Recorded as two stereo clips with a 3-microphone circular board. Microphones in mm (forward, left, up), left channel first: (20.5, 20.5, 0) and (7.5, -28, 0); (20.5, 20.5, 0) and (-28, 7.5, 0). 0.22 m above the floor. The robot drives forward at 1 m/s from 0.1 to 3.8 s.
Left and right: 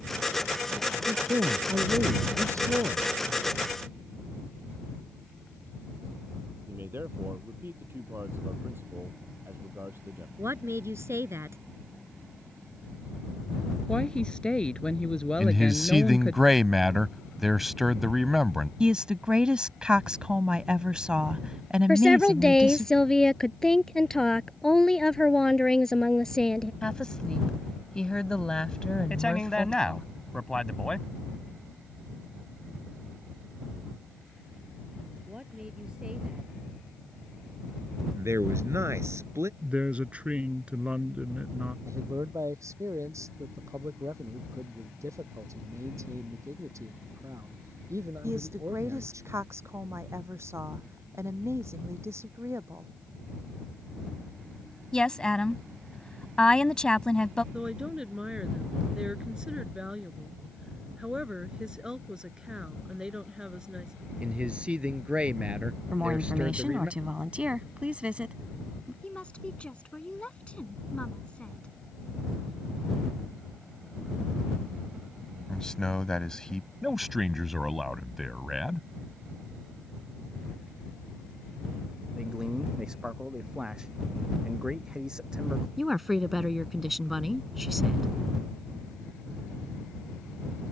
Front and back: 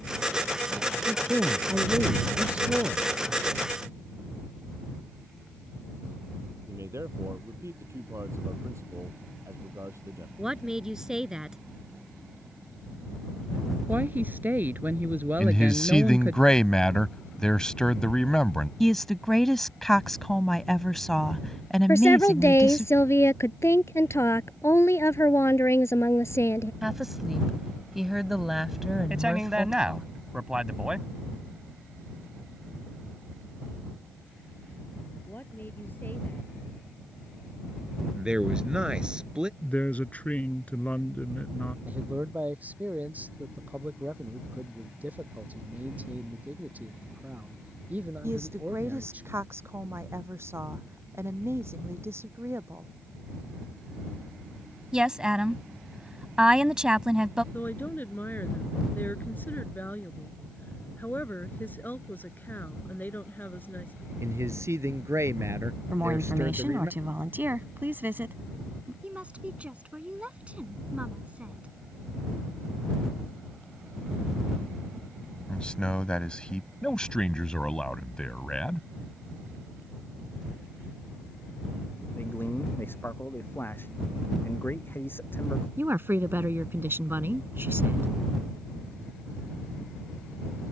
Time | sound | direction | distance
1.1 | a man speaking | 90° right | ?
6.7 | a man speaking | 145° right | ?
10.4 | a woman speaking | 90° right | ?
13.9 | a woman speaking | 145° left | ?
15.4 | a man speaking | 25° right | ?
18.8 | a woman speaking | 60° right | ?
21.9 | a woman speaking | 5° right | ?
26.8 | a woman speaking | 120° left | ?
29.1 | a man speaking | 140° left | ?
35.3 | a woman speaking | 35° right | ?
38.1 | a man speaking | 95° right | ?
39.6 | a woman speaking | 40° right | ?
41.9 | a man speaking | 105° right | ?
48.2 | a woman speaking | 130° right | ?
54.9 | a woman speaking | 135° left | ?
57.5 | a woman speaking | 30° right | ?
64.2 | a man speaking | 170° right | ?
65.9 | a woman speaking | 160° right | ?
69.0 | a woman speaking | 140° left | ?
75.5 | a man speaking | 30° left | ?
76.8 | a man speaking | 25° right | ?
82.2 | a man speaking | 30° right | ?
85.8 | a woman speaking | 170° left | ?